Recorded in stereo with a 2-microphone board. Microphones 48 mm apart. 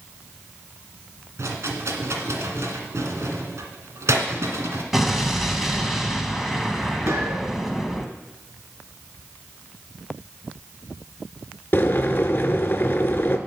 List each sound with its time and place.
1.4 s a rattle: 75° right (ahead or behind), 2.0 m
4.9 s an explosion: 5° right (ahead or behind), 1.5 m
7.1 s a gunshot: 65° right (ahead or behind), 2.5 m
11.7 s boiling: 45° left (ahead or behind), 1.2 m